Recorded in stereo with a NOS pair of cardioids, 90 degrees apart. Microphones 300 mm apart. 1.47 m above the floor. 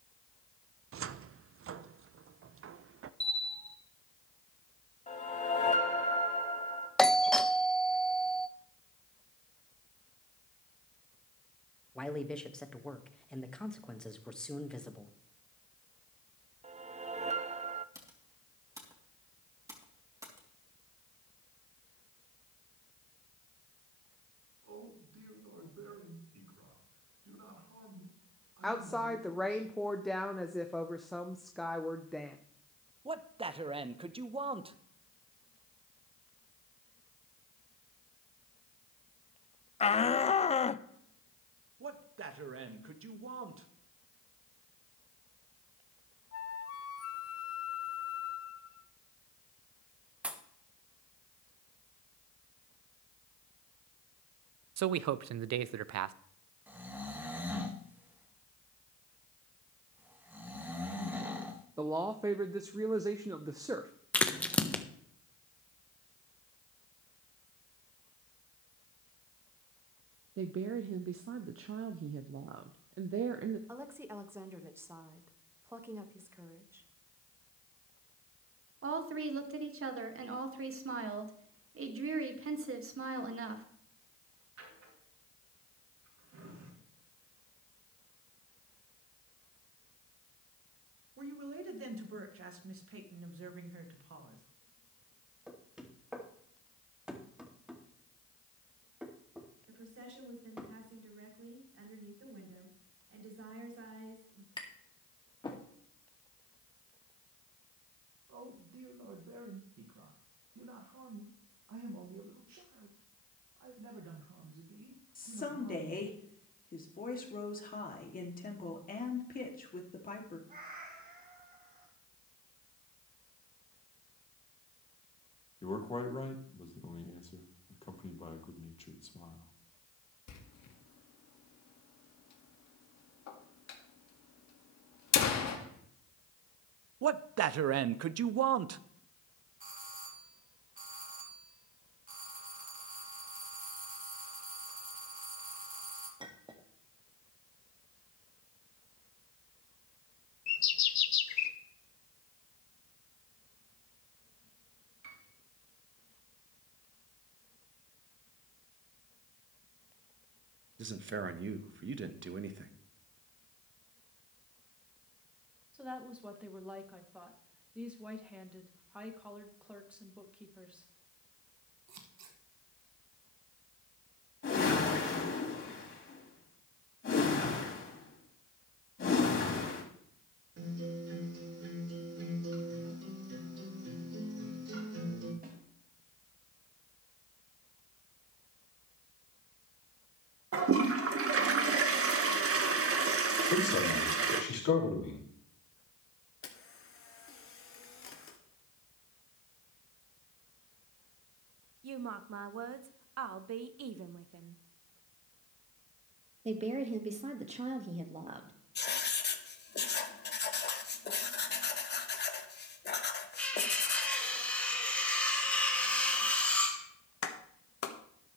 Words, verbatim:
Wily Bishop set to work, and the consequences were soon visible. Outside, the rain poured down as if over some skyward dam. What better end could you want? Ah! What better end could you want? So we hoped in the days that are past. The law favored this realization of the serf. They buried him beside the child he had loved, and there in the... Alexei Alexandrovich sighed, plucking up his courage. All three looked at each other, and all three smiled, a dreary, pensive smile enough. Were you related then to Birch? Asked Miss Peyton, observing her to pause. The procession was then passing directly underneath the window, and Desire's eyes... Oh, dear Lord Baron, he cried, do not harm me. I am only a little child. I have never done harm to thee. Someday, his voice rose high in tempo and pitch with the piper. You are quite right, was the only answer, accompanied by a good-natured smile. What better end could you want? It isn't fair on you, for you didn't do anything. So that was what they were like, I thought. These white-handed, high-collared clerks and bookkeepers. She startled me. You mark my words, I'll be even with him. They buried him beside the child he had loved.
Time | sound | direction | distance
0.9 | a cupboard door | 45° right | 0.6 m
3.2 | a bell | 5° left | 2 m
5.1 | a whoosh | 25° left | 4.5 m
7.0 | a doorbell | straight ahead | 0.7 m
11.9 | a man speaking | 5° left | 1.8 m
16.6 | a whoosh | 25° right | 0.6 m
17.9 | typing on a keyboard | 10° right | 3 m
24.6 | a man speaking | 60° right | 8 m
28.6 | a woman speaking | straight ahead | 0.9 m
33.0 | a man speaking | 20° right | 1.0 m
39.8 | a shout | 20° left | 0.5 m
41.8 | a man speaking | 45° right | 1.8 m
46.3 | a flute | 55° left | 1.1 m
50.2 | a pop | 5° right | 1.4 m
54.8 | a man speaking | 60° right | 0.6 m
56.7 | snoring | 5° right | 1.9 m
61.8 | a man speaking | 10° right | 0.7 m
64.1 | a crack | 5° left | 1.2 m
70.4 | a woman speaking | 45° right | 0.8 m
73.7 | a woman speaking | 10° right | 1.7 m
78.8 | a woman speaking | 45° right | 2 m
84.6 | a drawer | 65° right | 6.5 m
91.2 | a woman speaking | 45° right | 2.5 m
95.5 | knocking | 5° right | 2.5 m
99.7 | a woman speaking | 50° right | 6.5 m
104.6 | tapping | 15° left | 2.5 m
108.3 | a man speaking | 65° right | 2 m
115.2 | a woman speaking | 30° left | 2.5 m
120.5 | a cat meowing | 30° right | 3.5 m
125.6 | a man speaking | 20° left | 2.5 m
130.3 | a door slam | 60° left | 2 m
137.0 | a man speaking | 55° right | 0.6 m
139.6 | a doorbell | 25° right | 3 m
146.2 | a clink | 15° right | 2.0 m
150.5 | a bird | 60° left | 1.0 m
155.0 | a piano | 45° right | 3.5 m
160.8 | a man speaking | 40° right | 1.3 m
165.7 | a woman speaking | 5° right | 2.5 m
171.9 | scissors | 65° right | 2.0 m
174.4 | a whoosh | 40° left | 5 m
180.6 | a guitar | 50° right | 5.5 m
185.4 | a snare drum | 30° right | 5 m
190.5 | a toilet flushing | 50° right | 1.7 m
193.4 | a man speaking | 70° left | 5.5 m
196.4 | a camera shutter | 45° left | 2.5 m
201.8 | a woman speaking | 60° right | 1.1 m
206.4 | a woman speaking | 20° right | 1.8 m
208.8 | writing | 35° left | 1.5 m
213.4 | cutlery clinking | 5° left | 4 m
217.2 | a clap | 50° left | 1.7 m